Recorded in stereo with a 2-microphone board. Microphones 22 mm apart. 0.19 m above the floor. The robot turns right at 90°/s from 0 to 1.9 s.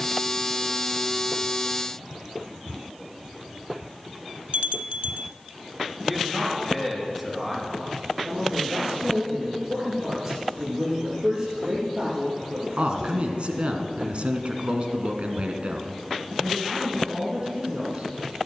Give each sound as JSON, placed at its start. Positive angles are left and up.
{"t": 4.5, "sound": "a bell", "side_deg": -70, "distance_m": 0.6}
{"t": 6.0, "sound": "a man speaking", "side_deg": -5, "distance_m": 3.5}
{"t": 8.2, "sound": "a man speaking", "side_deg": -25, "distance_m": 6.0}
{"t": 12.8, "sound": "a man speaking", "side_deg": -55, "distance_m": 2.0}
{"t": 16.4, "sound": "a woman speaking", "side_deg": -35, "distance_m": 2.5}